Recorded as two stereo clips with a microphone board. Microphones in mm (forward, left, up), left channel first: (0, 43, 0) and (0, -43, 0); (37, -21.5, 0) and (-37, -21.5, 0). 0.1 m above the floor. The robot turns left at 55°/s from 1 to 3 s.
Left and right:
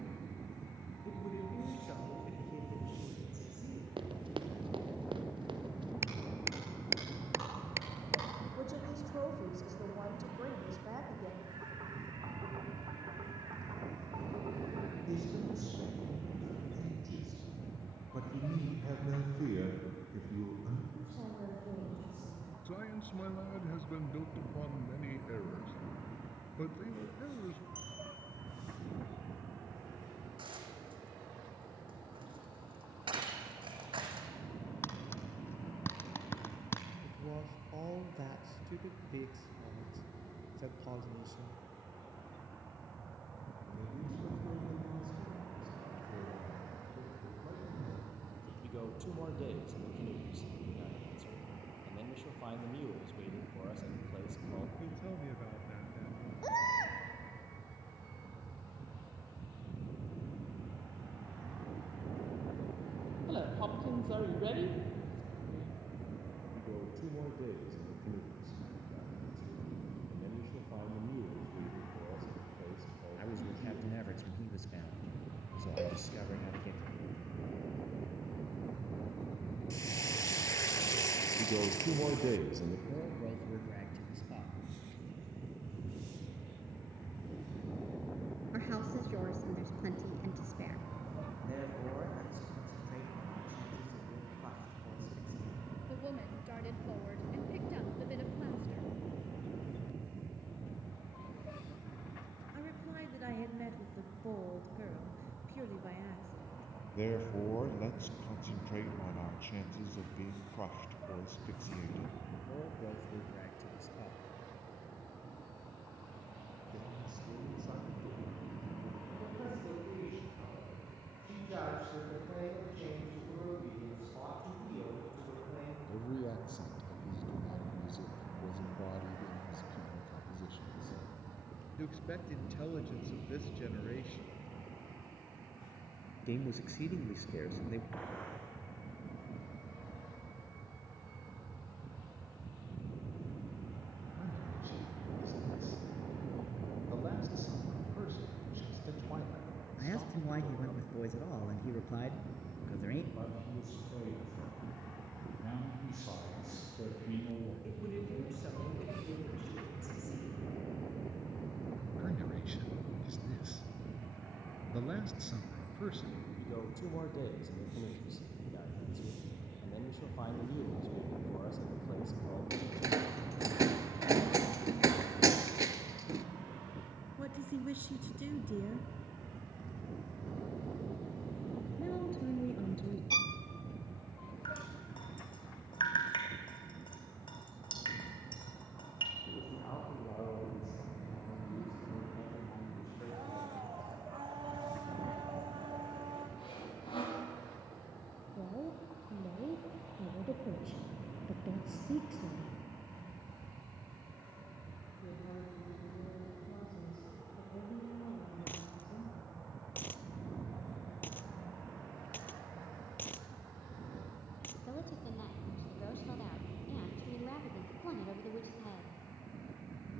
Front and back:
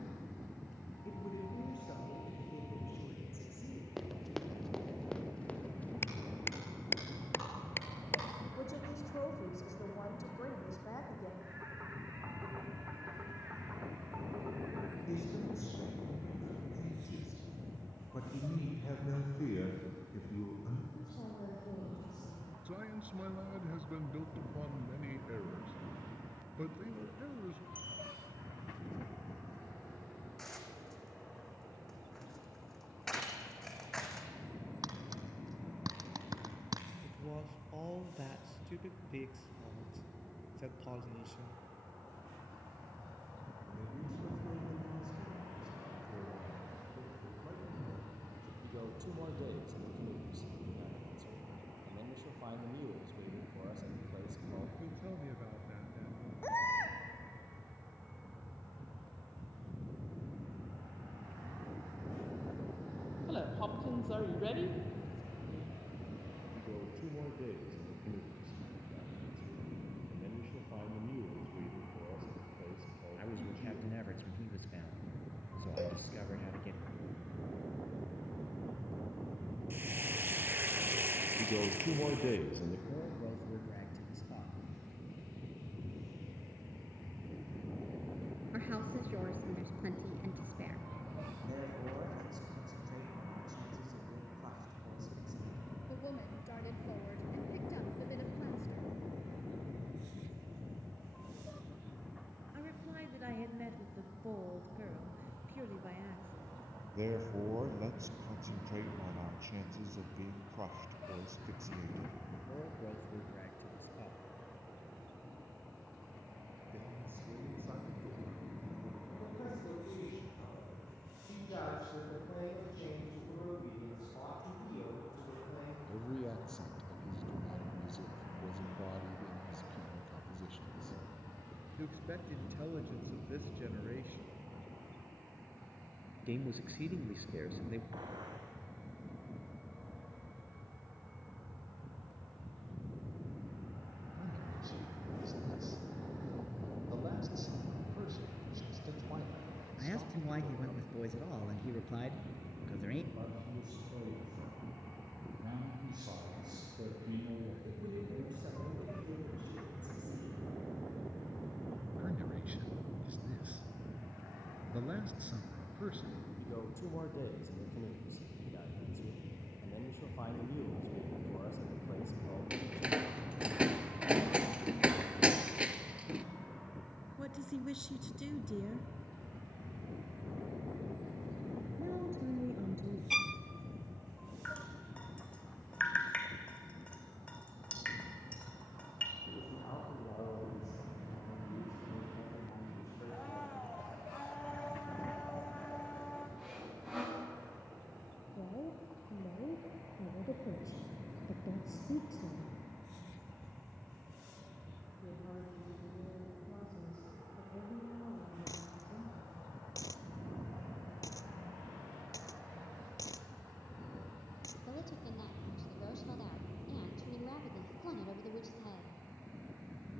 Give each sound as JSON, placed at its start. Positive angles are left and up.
{"t": 1.1, "sound": "a woman speaking", "azimuth_deg": 55, "distance_m": 6.5}
{"t": 4.0, "sound": "running footsteps", "azimuth_deg": -90, "distance_m": 3.0}
{"t": 6.0, "sound": "a clap", "azimuth_deg": -45, "distance_m": 1.8}
{"t": 8.6, "sound": "a woman speaking", "azimuth_deg": -45, "distance_m": 4.5}
{"t": 11.4, "sound": "singing", "azimuth_deg": -110, "distance_m": 2.5}
{"t": 15.1, "sound": "a man speaking", "azimuth_deg": -45, "distance_m": 4.5}
{"t": 20.9, "sound": "a woman speaking", "azimuth_deg": -25, "distance_m": 7.0}
{"t": 22.6, "sound": "a man speaking", "azimuth_deg": 135, "distance_m": 1.1}
{"t": 27.8, "sound": "a clink", "azimuth_deg": 120, "distance_m": 5.0}
{"t": 30.4, "sound": "dishes clattering", "azimuth_deg": -85, "distance_m": 3.5}
{"t": 34.8, "sound": "tapping", "azimuth_deg": 150, "distance_m": 1.6}
{"t": 37.0, "sound": "a man speaking", "azimuth_deg": -95, "distance_m": 1.9}
{"t": 43.6, "sound": "a man speaking", "azimuth_deg": -100, "distance_m": 7.0}
{"t": 48.6, "sound": "a man speaking", "azimuth_deg": -170, "distance_m": 3.5}
{"t": 54.8, "sound": "a man speaking", "azimuth_deg": 155, "distance_m": 1.5}
{"t": 56.4, "sound": "a baby crying", "azimuth_deg": 60, "distance_m": 2.0}
{"t": 63.3, "sound": "a woman speaking", "azimuth_deg": -90, "distance_m": 2.5}
{"t": 66.5, "sound": "a man speaking", "azimuth_deg": -110, "distance_m": 2.5}
{"t": 73.2, "sound": "a man speaking", "azimuth_deg": 55, "distance_m": 2.5}
{"t": 75.8, "sound": "a cowbell", "azimuth_deg": -160, "distance_m": 1.4}
{"t": 79.7, "sound": "frying", "azimuth_deg": 125, "distance_m": 0.6}
{"t": 81.4, "sound": "a man speaking", "azimuth_deg": -60, "distance_m": 2.5}
{"t": 82.9, "sound": "a man speaking", "azimuth_deg": -15, "distance_m": 2.0}
{"t": 88.5, "sound": "a woman speaking", "azimuth_deg": -130, "distance_m": 1.5}
{"t": 91.5, "sound": "a man speaking", "azimuth_deg": -160, "distance_m": 5.0}
{"t": 95.9, "sound": "a woman speaking", "azimuth_deg": -25, "distance_m": 2.0}
{"t": 102.5, "sound": "a woman speaking", "azimuth_deg": -130, "distance_m": 2.5}
{"t": 107.0, "sound": "a man speaking", "azimuth_deg": 145, "distance_m": 1.9}
{"t": 112.5, "sound": "a man speaking", "azimuth_deg": 50, "distance_m": 1.6}
{"t": 116.7, "sound": "a man speaking", "azimuth_deg": -120, "distance_m": 5.5}
{"t": 119.1, "sound": "a man speaking", "azimuth_deg": -25, "distance_m": 8.5}
{"t": 125.9, "sound": "a man speaking", "azimuth_deg": 80, "distance_m": 2.5}
{"t": 131.8, "sound": "a man speaking", "azimuth_deg": 150, "distance_m": 1.6}
{"t": 136.3, "sound": "a man speaking", "azimuth_deg": 130, "distance_m": 1.4}
{"t": 137.9, "sound": "a gunshot", "azimuth_deg": 165, "distance_m": 4.5}
{"t": 144.2, "sound": "a man speaking", "azimuth_deg": -150, "distance_m": 5.0}
{"t": 149.8, "sound": "a man speaking", "azimuth_deg": 75, "distance_m": 1.8}
{"t": 153.1, "sound": "a man speaking", "azimuth_deg": 175, "distance_m": 6.5}
{"t": 157.6, "sound": "a woman speaking", "azimuth_deg": -175, "distance_m": 9.0}
{"t": 162.0, "sound": "a man speaking", "azimuth_deg": -155, "distance_m": 1.4}
{"t": 166.4, "sound": "a man speaking", "azimuth_deg": 50, "distance_m": 3.5}
{"t": 172.5, "sound": "a door slam", "azimuth_deg": -110, "distance_m": 1.1}
{"t": 177.2, "sound": "a woman speaking", "azimuth_deg": -110, "distance_m": 1.2}
{"t": 181.8, "sound": "a woman speaking", "azimuth_deg": 155, "distance_m": 1.4}
{"t": 183.1, "sound": "a violin", "azimuth_deg": 100, "distance_m": 0.6}
{"t": 184.4, "sound": "dripping", "azimuth_deg": 75, "distance_m": 2.5}
{"t": 189.2, "sound": "a man speaking", "azimuth_deg": 35, "distance_m": 6.0}
{"t": 193.1, "sound": "a blender", "azimuth_deg": -75, "distance_m": 3.0}
{"t": 196.4, "sound": "sawing", "azimuth_deg": 95, "distance_m": 9.0}
{"t": 198.4, "sound": "a woman speaking", "azimuth_deg": -10, "distance_m": 2.5}
{"t": 205.0, "sound": "a woman speaking", "azimuth_deg": 75, "distance_m": 5.0}
{"t": 208.5, "sound": "a dropped coin", "azimuth_deg": 25, "distance_m": 0.8}
{"t": 214.7, "sound": "a woman speaking", "azimuth_deg": 25, "distance_m": 3.5}